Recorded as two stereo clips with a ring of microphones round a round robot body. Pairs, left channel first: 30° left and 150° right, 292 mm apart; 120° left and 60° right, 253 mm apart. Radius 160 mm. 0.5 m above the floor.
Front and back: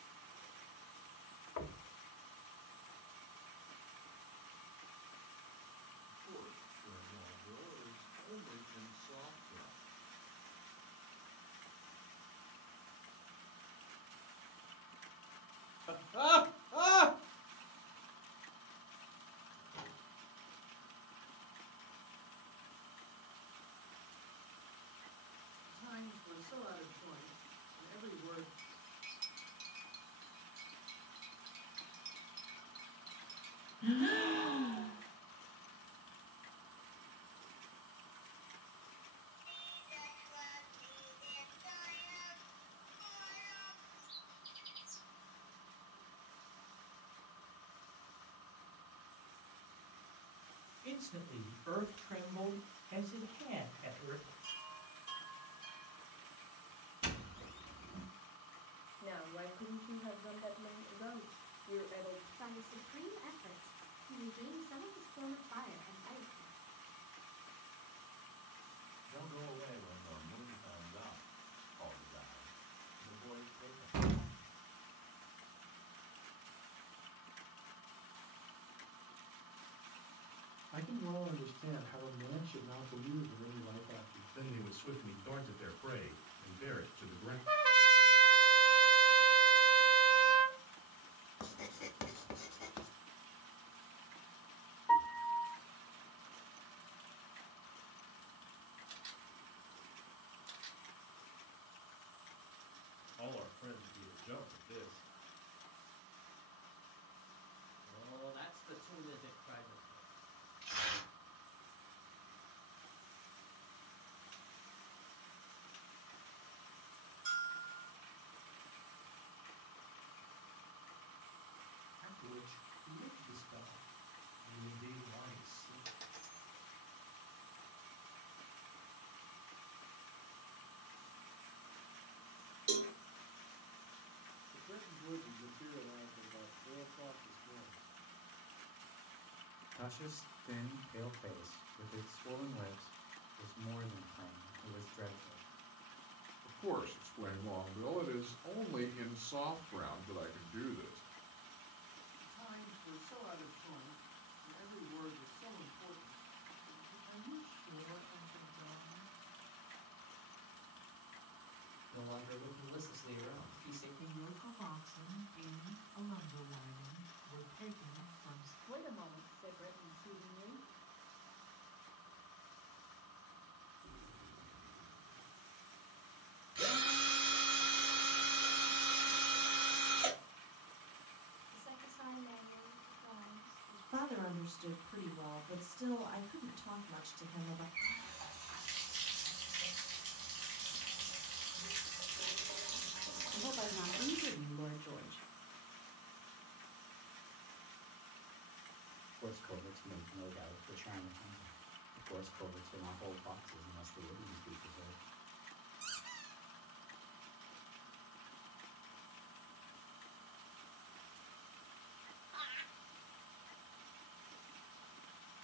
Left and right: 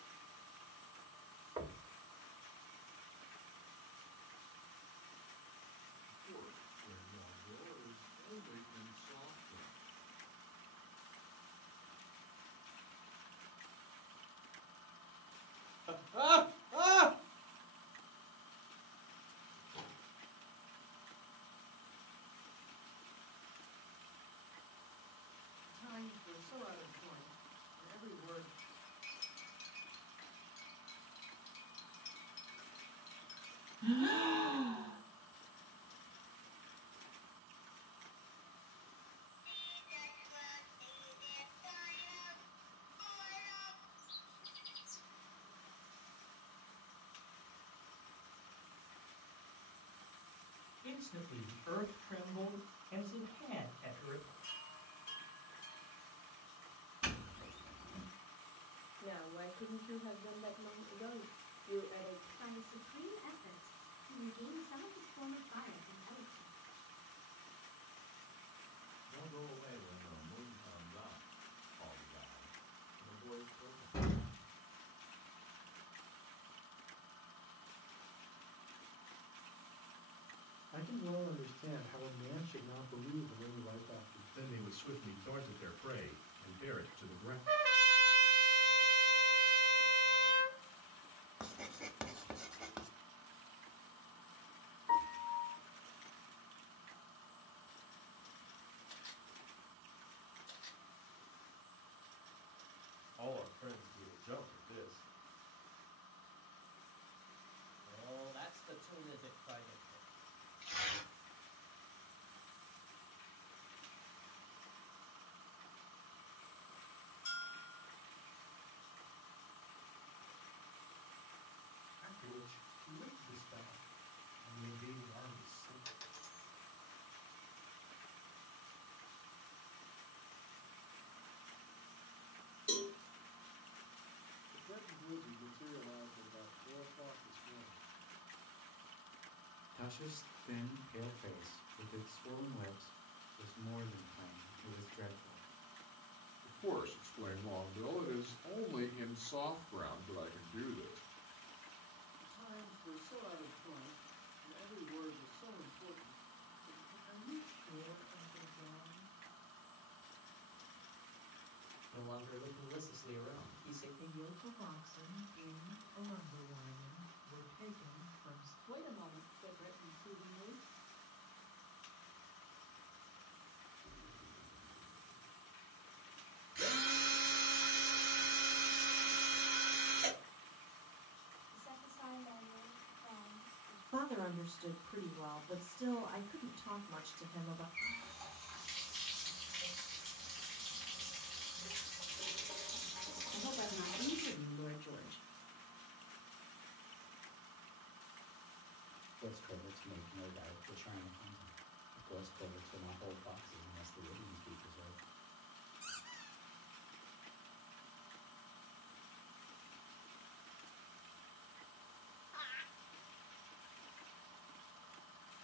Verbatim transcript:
Ah! Ah! Times were so out of joint, and every word. Instantly, the earth trembled as it had at earthquake. Now, why couldn't you have done that long ago? You adult. By the supreme effort to regain some of his former fire and eloquence. Don't go away when your moon comes out, called the guide, and the boys broke up. I can well understand how a man should not believe in any life after death. Then they would swiftly dart at their prey and bear it to the ground. All our friends do a jump at this. Oh, that's the tune, is it? Cried McCoy. After which he lifted the spell, and the invading armies slipped. The threatened blizzard materialized at about four o'clock this morning. Tasha's thin, pale face, with its swollen lips, was more than plain. It was dreadful. Of course, explained Longbill, it is only in soft ground that I can do this. The times were so out of joint, and every word was so important. Are you sure, Uncle John? No longer looking listlessly around, he said, the yoke of oxen in a lumber wagon were taken from... Wait a moment, said Breton soothingly. The second manual of the crimes was... Father understood pretty well, but still I couldn't talk much to him about... I hope I've not injured you, Lord George. Of course, coverts make no doubt the charm of hunting. Of course, coverts will not hold foxes unless the woodlands be preserved.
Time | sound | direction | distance
1.6 | knocking | 10° left | 0.5 m
6.1 | a man speaking | 170° left | 2 m
15.9 | a scream | 20° right | 0.7 m
19.5 | a microwave | 95° left | 0.8 m
25.6 | a man speaking | 145° right | 1.4 m
28.6 | cutlery clinking | 155° left | 1.1 m
33.8 | a gasp | 5° right | 1.1 m
39.5 | singing | 110° left | 0.7 m
44.0 | a bird | 135° left | 1.3 m
50.8 | a man speaking | 155° right | 1.7 m
54.4 | a chime | 140° left | 1.8 m
57.0 | a doorbell | 130° right | 1.8 m
59.0 | a woman speaking | 90° left | 0.9 m
62.4 | a woman speaking | 130° left | 1.1 m
69.1 | a man speaking | 125° left | 1.2 m
73.9 | an explosion | 165° right | 0.6 m
80.7 | a man speaking | 155° left | 1.0 m
84.3 | a man speaking | 110° left | 1.3 m
87.5 | a trumpet | 85° right | 0.7 m
91.4 | writing | 25° left | 0.6 m
94.9 | a piano | 110° left | 0.7 m
98.9 | a camera shutter | 175° right | 1.2 m
103.2 | a man speaking | 5° right | 1.0 m
107.9 | a man speaking | 5° right | 0.9 m
110.6 | tearing paper | 160° left | 2 m
117.2 | a bell | 155° left | 1.6 m
122.0 | a man speaking | 160° right | 1.4 m
125.8 | a dropped coin | 145° left | 1.1 m
132.7 | a cowbell | 160° right | 1.3 m
134.5 | a man speaking | 145° left | 0.6 m
139.8 | a man speaking | 105° left | 0.7 m
146.4 | a man speaking | 140° left | 0.7 m
152.2 | a man speaking | 40° right | 1.2 m
157.1 | a woman speaking | straight behind | 1.3 m
161.9 | a man speaking | 165° left | 2.0 m
164.0 | a woman speaking | 60° right | 0.8 m
168.7 | a man speaking | 90° left | 0.8 m
173.8 | a splash | 130° right | 0.5 m
176.6 | a drill | 85° right | 0.8 m
181.5 | a woman speaking | 170° left | 1.6 m
183.9 | a woman speaking | 115° right | 1.2 m
187.7 | a running tap | 150° right | 0.8 m
193.3 | a woman speaking | 105° left | 0.8 m
199.2 | a man speaking | straight behind | 1.3 m
205.8 | a squeak | 140° right | 0.7 m
212.3 | laughter | straight behind | 0.6 m